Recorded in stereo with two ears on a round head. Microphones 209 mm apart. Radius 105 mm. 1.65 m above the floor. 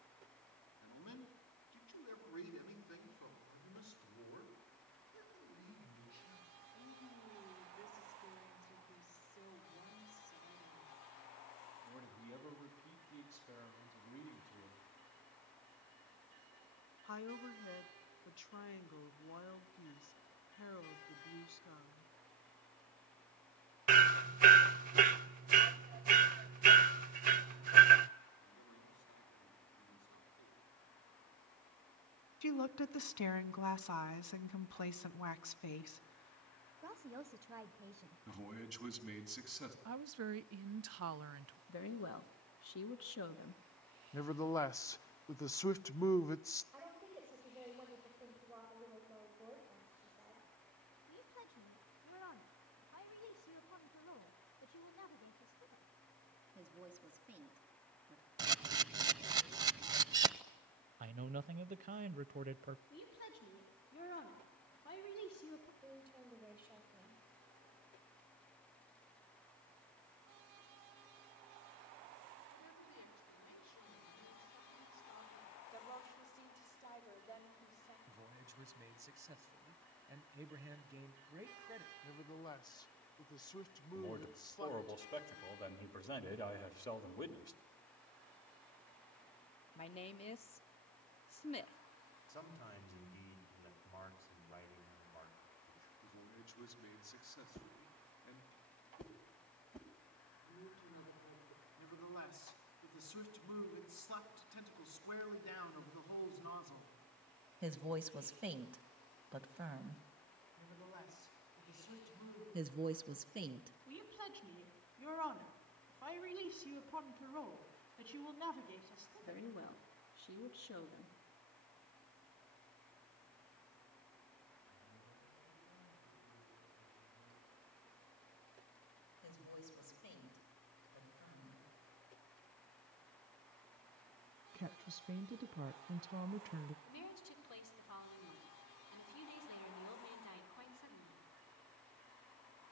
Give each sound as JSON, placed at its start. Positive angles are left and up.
{"t": 0.8, "sound": "a man speaking", "side_deg": 70, "distance_m": 4.0}
{"t": 6.7, "sound": "a woman speaking", "side_deg": 50, "distance_m": 4.5}
{"t": 11.8, "sound": "a man speaking", "side_deg": 15, "distance_m": 2.5}
{"t": 17.0, "sound": "a woman speaking", "side_deg": 50, "distance_m": 1.0}
{"t": 23.9, "sound": "hammering", "side_deg": -35, "distance_m": 0.5}
{"t": 28.4, "sound": "a man speaking", "side_deg": 70, "distance_m": 5.0}
{"t": 32.4, "sound": "a woman speaking", "side_deg": 90, "distance_m": 1.2}
{"t": 36.8, "sound": "a woman speaking", "side_deg": -10, "distance_m": 1.3}
{"t": 38.3, "sound": "a man speaking", "side_deg": 0, "distance_m": 3.0}
{"t": 39.9, "sound": "a woman speaking", "side_deg": -65, "distance_m": 0.5}
{"t": 41.7, "sound": "a woman speaking", "side_deg": 65, "distance_m": 1.2}
{"t": 44.1, "sound": "a man speaking", "side_deg": 15, "distance_m": 0.5}
{"t": 46.7, "sound": "a woman speaking", "side_deg": -5, "distance_m": 7.5}
{"t": 51.1, "sound": "a woman speaking", "side_deg": 65, "distance_m": 1.3}
{"t": 56.5, "sound": "a woman speaking", "side_deg": -10, "distance_m": 2.5}
{"t": 58.4, "sound": "a camera shutter", "side_deg": -15, "distance_m": 0.8}
{"t": 61.0, "sound": "a man speaking", "side_deg": -35, "distance_m": 0.7}
{"t": 62.9, "sound": "a woman speaking", "side_deg": 45, "distance_m": 3.5}
{"t": 65.8, "sound": "a woman speaking", "side_deg": -5, "distance_m": 8.0}
{"t": 72.5, "sound": "a woman speaking", "side_deg": 85, "distance_m": 5.5}
{"t": 75.7, "sound": "a woman speaking", "side_deg": 15, "distance_m": 5.0}
{"t": 78.1, "sound": "a man speaking", "side_deg": -15, "distance_m": 1.3}
{"t": 82.0, "sound": "a man speaking", "side_deg": 20, "distance_m": 0.7}
{"t": 84.0, "sound": "a man speaking", "side_deg": 20, "distance_m": 2.5}
{"t": 89.8, "sound": "a woman speaking", "side_deg": 25, "distance_m": 0.7}
{"t": 92.3, "sound": "a man speaking", "side_deg": 15, "distance_m": 4.0}
{"t": 96.0, "sound": "a man speaking", "side_deg": 60, "distance_m": 3.5}
{"t": 97.5, "sound": "a whoosh", "side_deg": 5, "distance_m": 1.8}
{"t": 100.4, "sound": "a woman speaking", "side_deg": 40, "distance_m": 4.0}
{"t": 101.8, "sound": "a man speaking", "side_deg": 80, "distance_m": 4.5}
{"t": 107.6, "sound": "a woman speaking", "side_deg": -5, "distance_m": 1.5}
{"t": 110.6, "sound": "a man speaking", "side_deg": 15, "distance_m": 7.5}
{"t": 112.5, "sound": "a woman speaking", "side_deg": -20, "distance_m": 1.5}
{"t": 113.9, "sound": "a woman speaking", "side_deg": 10, "distance_m": 3.5}
{"t": 119.2, "sound": "a woman speaking", "side_deg": 45, "distance_m": 2.5}
{"t": 124.7, "sound": "a man speaking", "side_deg": 90, "distance_m": 8.5}
{"t": 129.2, "sound": "a woman speaking", "side_deg": 50, "distance_m": 8.0}
{"t": 134.5, "sound": "a woman speaking", "side_deg": -40, "distance_m": 0.7}
{"t": 136.8, "sound": "a woman speaking", "side_deg": 80, "distance_m": 4.0}